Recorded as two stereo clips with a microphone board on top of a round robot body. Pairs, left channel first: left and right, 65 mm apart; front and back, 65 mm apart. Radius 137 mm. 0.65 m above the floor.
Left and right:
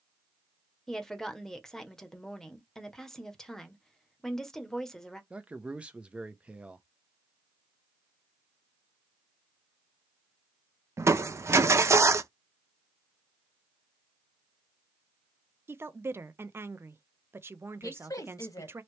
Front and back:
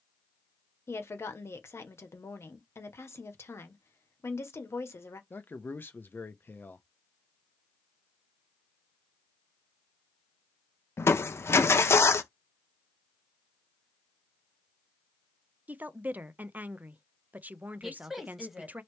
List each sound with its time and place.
0.9 s a woman speaking: 10° left, 1.5 m
5.3 s a man speaking: 30° right, 0.9 m
11.0 s crushing: 50° right, 0.8 m
15.7 s a woman speaking: 125° right, 0.7 m
17.8 s a woman speaking: 95° left, 1.8 m